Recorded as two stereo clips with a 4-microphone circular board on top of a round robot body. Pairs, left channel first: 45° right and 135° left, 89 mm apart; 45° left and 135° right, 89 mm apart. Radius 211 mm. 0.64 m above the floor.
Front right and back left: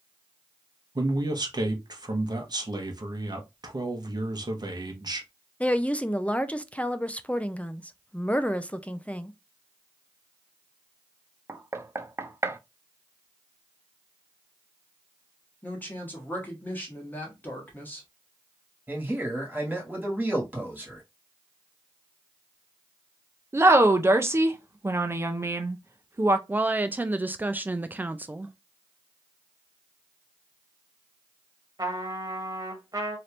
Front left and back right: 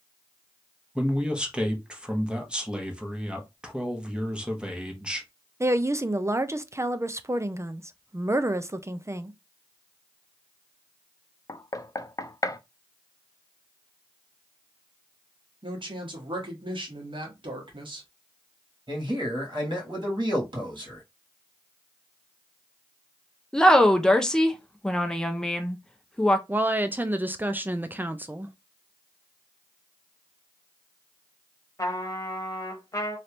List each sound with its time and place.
0.9 s a man speaking: 150° left, 1.1 m
5.6 s a woman speaking: 110° right, 0.6 m
11.5 s knocking: 80° left, 0.6 m
15.6 s a woman speaking: 115° right, 1.6 m
18.9 s a man speaking: 155° right, 2.5 m
23.5 s a woman speaking: 120° left, 0.7 m
26.5 s a woman speaking: straight behind, 0.6 m
31.8 s a trumpet: 95° left, 1.2 m